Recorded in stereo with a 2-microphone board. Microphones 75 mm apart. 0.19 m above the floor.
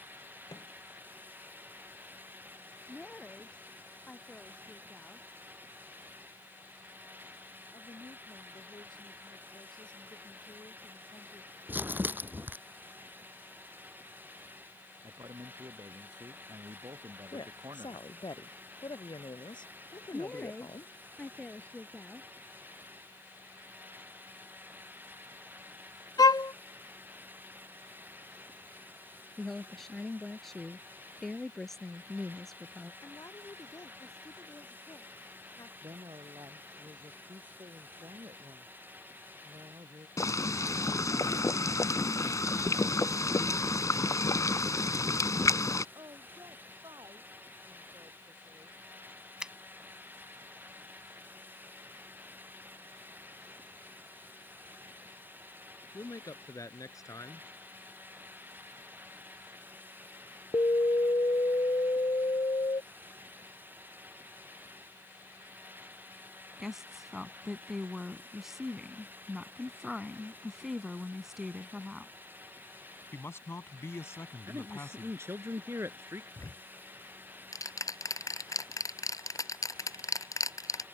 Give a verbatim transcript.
Marriage, I fairly speak out. Of the new kind of rich new type horses and different tools and country. I put him into a bathing suit, and we both endeavored to corner him. Sally, Betty, whatever your name is, I can help you at home. I fairly speak out. He held up a shining black shoe, fairly bristling with newness for Pop. And why did we begin as stupidly as a kid? Then our life was a peaceful and quiet one. Now oh, don't fight, he said quickly. We'll make up for that next time. Guests felt that they were receiving, not conferring, a favor when they stayed at her house. He must not be a second in the passage. Haven't you seen children here at the street?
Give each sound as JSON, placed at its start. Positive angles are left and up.
{"t": 0.5, "sound": "a microwave", "side_deg": 55}
{"t": 2.9, "sound": "a woman speaking", "side_deg": 15}
{"t": 7.7, "sound": "a woman speaking", "side_deg": 80}
{"t": 11.7, "sound": "crumpling", "side_deg": -25}
{"t": 15.0, "sound": "a man speaking", "side_deg": -60}
{"t": 17.3, "sound": "a woman speaking", "side_deg": 80}
{"t": 20.1, "sound": "a woman speaking", "side_deg": 20}
{"t": 26.2, "sound": "a violin", "side_deg": 60}
{"t": 29.4, "sound": "a woman speaking", "side_deg": 5}
{"t": 33.0, "sound": "a woman speaking", "side_deg": 50}
{"t": 35.8, "sound": "a woman speaking", "side_deg": -75}
{"t": 40.2, "sound": "boiling", "side_deg": 45}
{"t": 46.0, "sound": "a woman speaking", "side_deg": -60}
{"t": 49.4, "sound": "a finger snap", "side_deg": -10}
{"t": 55.9, "sound": "a man speaking", "side_deg": 50}
{"t": 60.5, "sound": "an alarm", "side_deg": 40}
{"t": 66.6, "sound": "a woman speaking", "side_deg": -5}
{"t": 73.1, "sound": "a man speaking", "side_deg": 35}
{"t": 74.5, "sound": "a man speaking", "side_deg": -35}
{"t": 76.4, "sound": "ticking", "side_deg": 45}